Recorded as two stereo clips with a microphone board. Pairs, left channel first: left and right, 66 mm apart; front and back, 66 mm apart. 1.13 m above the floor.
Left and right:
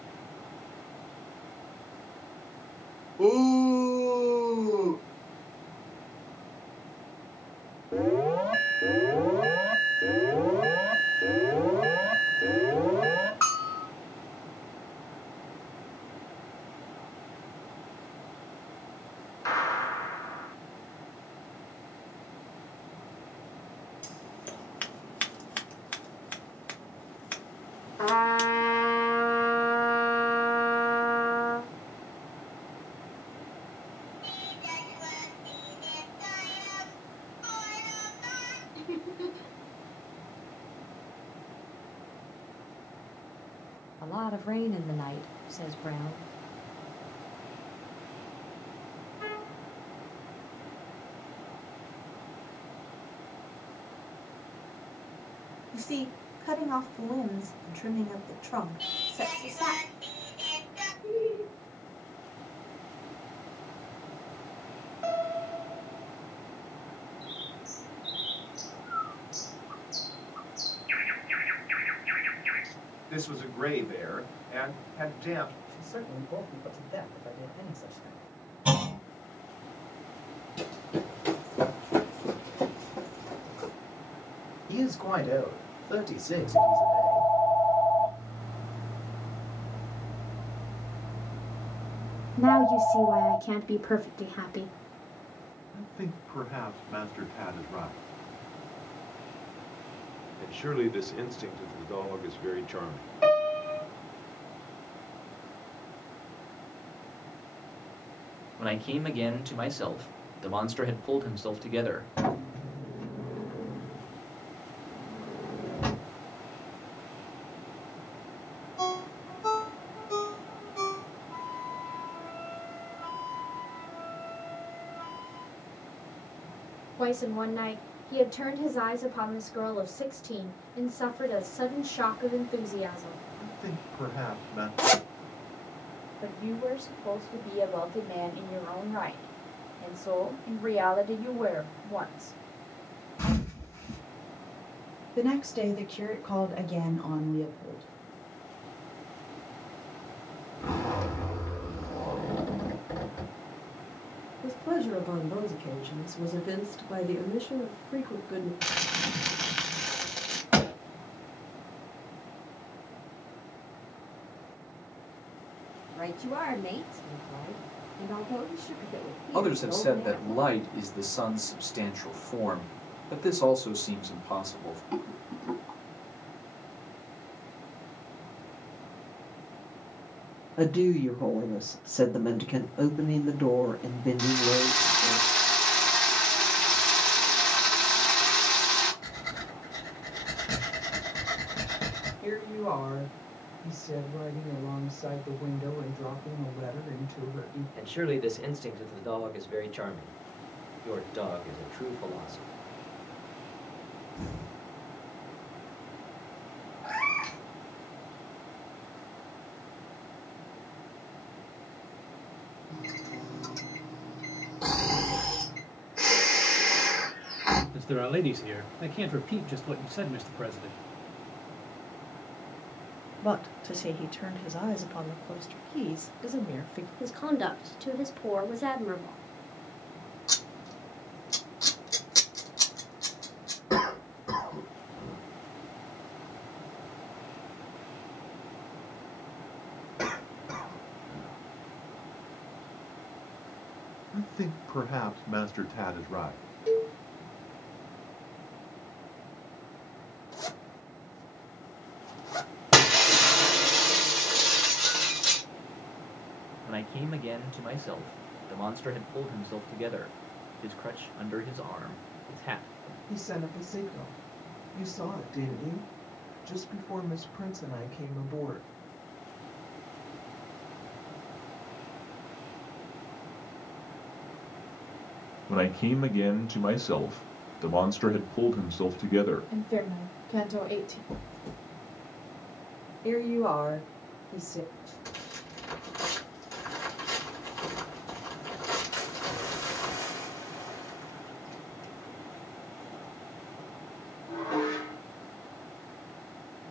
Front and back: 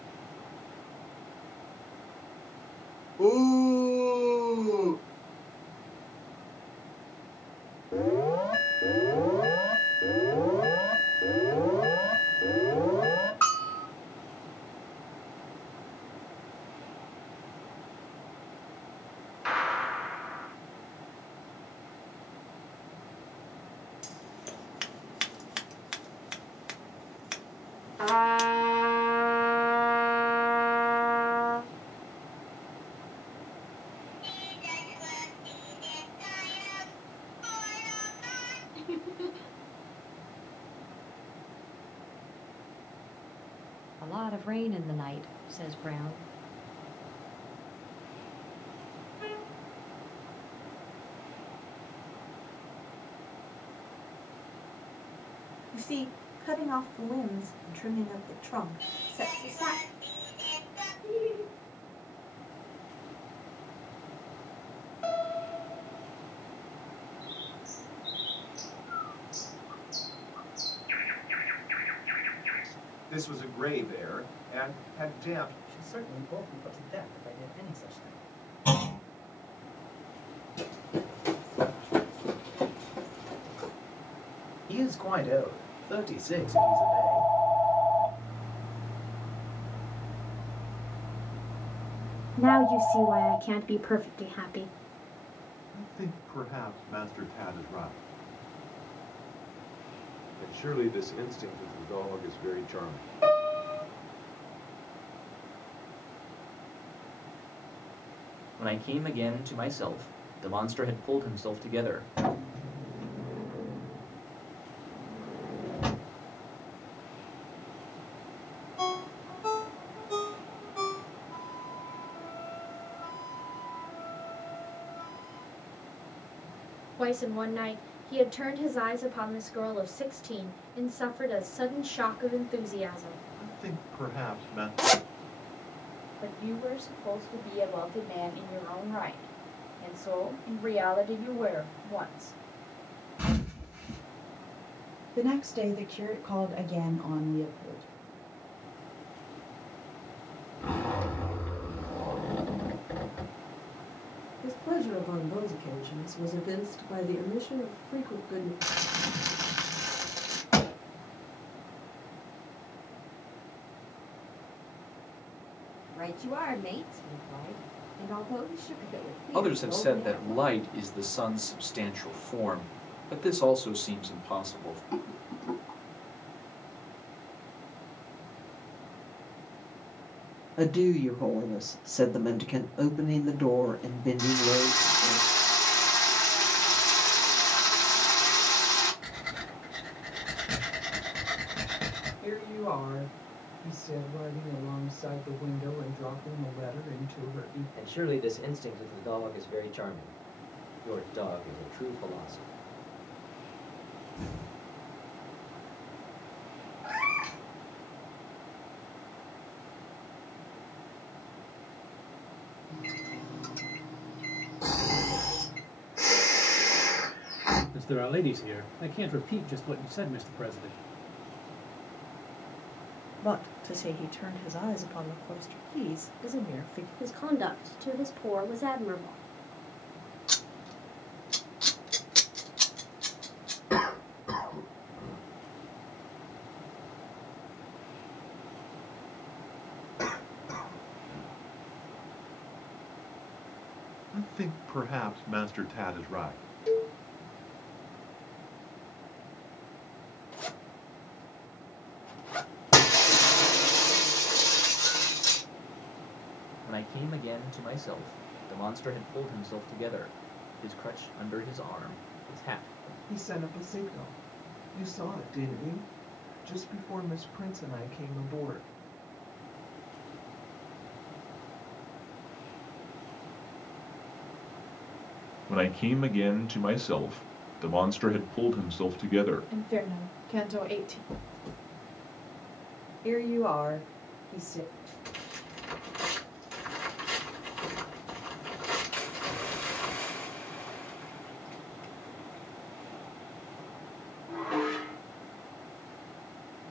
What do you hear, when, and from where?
3.2 s a shout: 20° right, 0.6 m; by 5.0 s 100° left, 1.3 m
7.9 s an alarm: 15° left, 1.2 m
13.4 s a bell: 50° left, 1.7 m
19.4 s a gunshot: 100° left, 0.7 m
24.0 s scissors: 115° left, 0.8 m
28.0 s a trumpet: 115° left, 2 m
34.2 s singing: 75° left, 1.5 m
38.8 s laughter: 70° left, 2.0 m
44.0 s a woman speaking: 110° left, 0.5 m
49.2 s a trumpet: 50° left, 1.9 m
55.7 s a woman speaking: 65° left, 2.5 m
58.8 s singing: 15° right, 0.9 m
61.0 s laughter: 80° left, 1.6 m
65.0 s a piano: 60° right, 0.7 m
67.2 s a bird: 10° right, 0.9 m
73.1 s a man speaking: 25° left, 1.5 m
75.7 s a man speaking: 85° left, 2 m
78.7 s a clunk: 30° right, 1.1 m
80.6 s running footsteps: 10° left, 1.8 m; by 83.7 s 95° left, 2.5 m
84.7 s a man speaking: 65° left, 1.7 m
86.4 s a phone ringing: 65° left, 2.5 m
92.4 s a woman speaking: 60° left, 1.2 m
95.7 s a man speaking: 25° left, 1.1 m
100.4 s a man speaking: 5° left, 0.7 m
103.2 s a piano: 170° left, 0.9 m
108.6 s a man speaking: 170° right, 0.7 m
112.2 s a sliding door: 125° left, 1.2 m
118.8 s a ringtone: 110° left, 1.2 m
121.3 s a flute: 15° left, 1.4 m
127.0 s a woman speaking: 105° left, 1.6 m
133.4 s a man speaking: 85° left, 2.0 m
134.8 s a zipper: 85° left, 0.6 m
136.2 s a woman speaking: 50° left, 1.5 m
143.2 s a thud: 125° left, 1.7 m
145.2 s a woman speaking: 150° left, 0.8 m
150.6 s a zipper: 65° left, 2.5 m
154.4 s a woman speaking: 20° left, 1.0 m
158.6 s crumpling: 165° left, 0.8 m
160.5 s a pop: 30° right, 0.8 m
165.9 s a woman speaking: 60° left, 1.0 m
169.3 s a man speaking: 75° left, 1.1 m
174.9 s a rattle: 25° right, 1.0 m
180.6 s a woman speaking: 80° left, 0.6 m
184.2 s a drill: 15° left, 1.0 m
189.0 s breathing: 105° left, 0.9 m
192.2 s a woman speaking: 55° left, 1.8 m
197.8 s a man speaking: straight ahead, 1.0 m
204.2 s an explosion: 85° left, 2.5 m
206.8 s a cat meowing: 145° left, 0.6 m
212.7 s a microwave: 55° left, 0.9 m
214.6 s snoring: 15° left, 1.1 m
217.7 s a man speaking: 15° right, 0.9 m
223.2 s a woman speaking: 30° left, 0.6 m
227.0 s a woman speaking: 170° right, 0.7 m
230.3 s scissors: 75° left, 0.8 m
233.7 s a cough: 65° left, 2.5 m
240.0 s a cough: 5° right, 1.5 m
244.1 s a man speaking: 100° left, 0.5 m
246.7 s a cowbell: 65° right, 0.7 m
250.3 s a zipper: 65° left, 0.6 m
252.7 s breaking glass: 5° right, 1.4 m
256.7 s a man speaking: 30° right, 0.5 m
263.1 s a woman speaking: 115° left, 1.7 m
275.5 s a man speaking: 80° left, 0.5 m
279.5 s a woman speaking: 105° left, 1.3 m
281.1 s a squeak: 115° left, 1.9 m
283.0 s a woman speaking: 50° left, 1.6 m
284.7 s tearing paper: 105° left, 1.7 m
288.9 s a splash: 65° left, 1.7 m
294.3 s dishes clattering: 90° left, 1.2 m